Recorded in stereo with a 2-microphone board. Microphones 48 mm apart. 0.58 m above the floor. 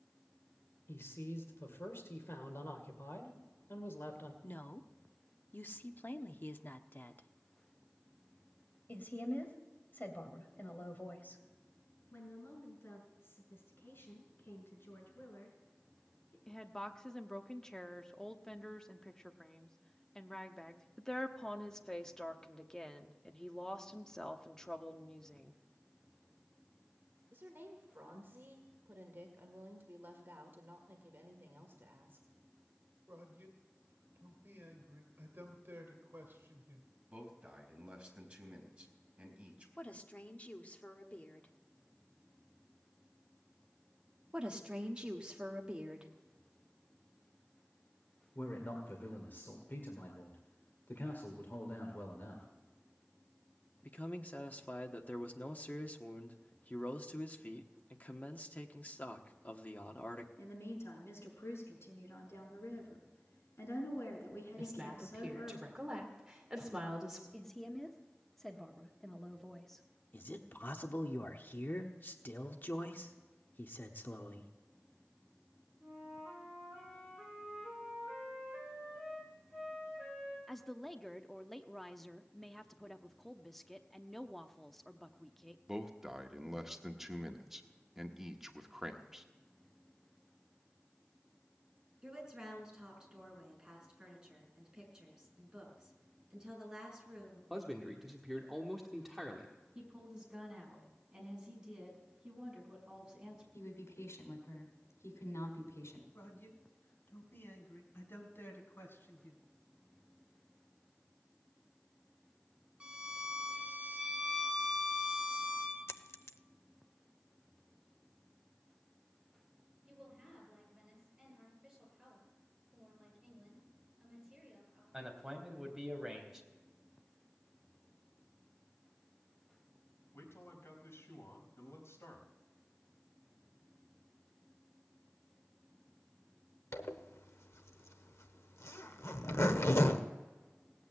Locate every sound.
0.9 s a man speaking: 60° left (ahead or behind), 2.5 m
4.4 s a woman speaking: 45° left (ahead or behind), 0.8 m
8.9 s a woman speaking: 40° left (ahead or behind), 2.5 m
12.1 s a woman speaking: 50° left (ahead or behind), 6 m
16.5 s a woman speaking: 10° left (ahead or behind), 0.8 m
21.0 s a woman speaking: 10° left (ahead or behind), 1.1 m
27.3 s a woman speaking: 50° right (ahead or behind), 1.9 m
33.1 s a man speaking: 50° right (ahead or behind), 2.5 m
37.1 s a man speaking: 25° right (ahead or behind), 4 m
39.8 s a woman speaking: 30° left (ahead or behind), 1.5 m
44.3 s a woman speaking: 25° right (ahead or behind), 1.2 m
48.4 s a man speaking: 45° left (ahead or behind), 1.9 m
53.8 s a man speaking: 35° left (ahead or behind), 1.1 m
60.4 s a woman speaking: 65° left (ahead or behind), 6 m
64.6 s a woman speaking: 10° right (ahead or behind), 2 m
67.3 s a woman speaking: 5° left (ahead or behind), 1.2 m
70.1 s a man speaking: 45° left (ahead or behind), 1.0 m
75.8 s a flute: 5° right (ahead or behind), 9 m
80.5 s a woman speaking: centre (ahead or behind), 0.7 m
85.7 s a man speaking: 10° right (ahead or behind), 1.3 m
92.0 s a woman speaking: 10° right (ahead or behind), 5.5 m
97.5 s a man speaking: centre (ahead or behind), 1.3 m
99.8 s a woman speaking: 15° right (ahead or behind), 6 m
103.5 s a woman speaking: 80° left, 4 m
106.1 s a man speaking: 50° left (ahead or behind), 4 m
112.8 s a violin: 20° right (ahead or behind), 3 m
115.9 s a dropped coin: 70° left (ahead or behind), 0.6 m
119.8 s a woman speaking: 15° right (ahead or behind), 9.5 m
124.9 s a man speaking: 10° right (ahead or behind), 3.5 m
130.1 s a man speaking: 65° left (ahead or behind), 4.5 m
136.7 s a zipper: 70° left (ahead or behind), 1.1 m